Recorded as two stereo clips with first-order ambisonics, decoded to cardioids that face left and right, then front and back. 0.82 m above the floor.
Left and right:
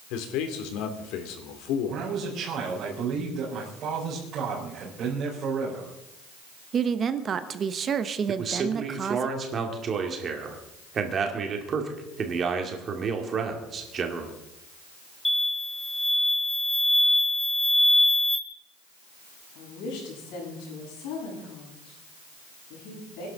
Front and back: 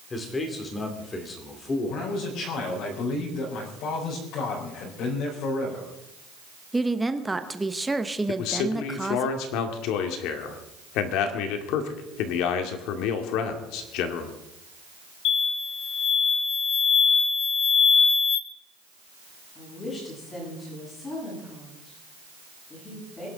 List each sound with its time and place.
0.1 s a man speaking: 70° left, 2.5 m
1.9 s a man speaking: 40° right, 4 m
6.7 s a woman speaking: 105° right, 0.8 m
8.3 s a man speaking: 25° right, 2 m
15.2 s an explosion: 5° left, 1.3 m
19.6 s a woman speaking: 75° left, 8.5 m